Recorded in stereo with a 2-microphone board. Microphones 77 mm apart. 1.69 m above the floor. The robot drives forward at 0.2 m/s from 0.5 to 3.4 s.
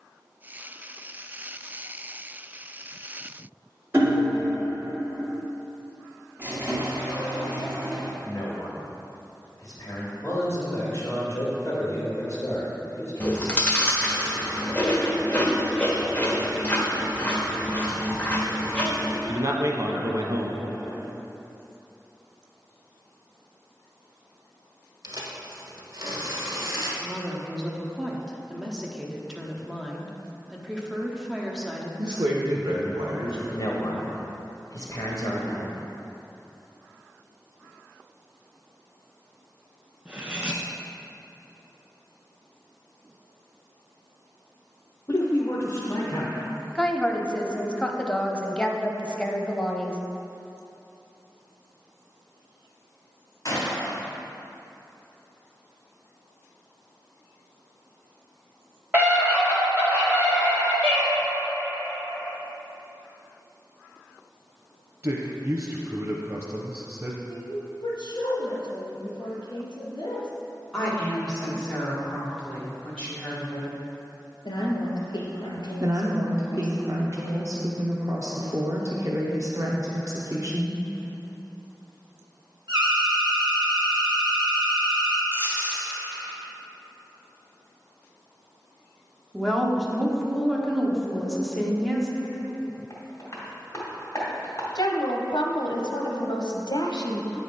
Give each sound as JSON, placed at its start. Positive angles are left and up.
{"t": 3.9, "sound": "hammering", "side_deg": -30, "distance_m": 2.0}
{"t": 6.4, "sound": "a squeak", "side_deg": -25, "distance_m": 1.8}
{"t": 8.2, "sound": "a man speaking", "side_deg": 40, "distance_m": 2.5}
{"t": 10.2, "sound": "a man speaking", "side_deg": 35, "distance_m": 2.5}
{"t": 13.2, "sound": "chewing", "side_deg": 20, "distance_m": 1.2}
{"t": 19.3, "sound": "a man speaking", "side_deg": -50, "distance_m": 0.9}
{"t": 25.0, "sound": "tearing paper", "side_deg": -55, "distance_m": 1.5}
{"t": 27.0, "sound": "a woman speaking", "side_deg": -10, "distance_m": 1.0}
{"t": 32.0, "sound": "a man speaking", "side_deg": -70, "distance_m": 1.0}
{"t": 33.5, "sound": "a man speaking", "side_deg": 45, "distance_m": 1.4}
{"t": 40.0, "sound": "cutlery clinking", "side_deg": -20, "distance_m": 0.9}
{"t": 45.1, "sound": "a man speaking", "side_deg": 40, "distance_m": 0.8}
{"t": 46.8, "sound": "a woman speaking", "side_deg": 15, "distance_m": 0.6}
{"t": 53.5, "sound": "a gunshot", "side_deg": 40, "distance_m": 2.0}
{"t": 58.9, "sound": "a scream", "side_deg": -25, "distance_m": 2.5}
{"t": 65.0, "sound": "a man speaking", "side_deg": -35, "distance_m": 0.7}
{"t": 67.3, "sound": "a woman speaking", "side_deg": 70, "distance_m": 1.7}
{"t": 70.7, "sound": "a woman speaking", "side_deg": 10, "distance_m": 2.0}
{"t": 74.4, "sound": "a woman speaking", "side_deg": 75, "distance_m": 2.0}
{"t": 75.8, "sound": "a woman speaking", "side_deg": -40, "distance_m": 0.7}
{"t": 82.7, "sound": "an alarm", "side_deg": -70, "distance_m": 1.8}
{"t": 85.3, "sound": "a dropped coin", "side_deg": 30, "distance_m": 1.2}
{"t": 89.3, "sound": "a woman speaking", "side_deg": 0, "distance_m": 1.2}
{"t": 92.9, "sound": "tapping", "side_deg": 40, "distance_m": 1.9}
{"t": 94.8, "sound": "a woman speaking", "side_deg": 65, "distance_m": 0.9}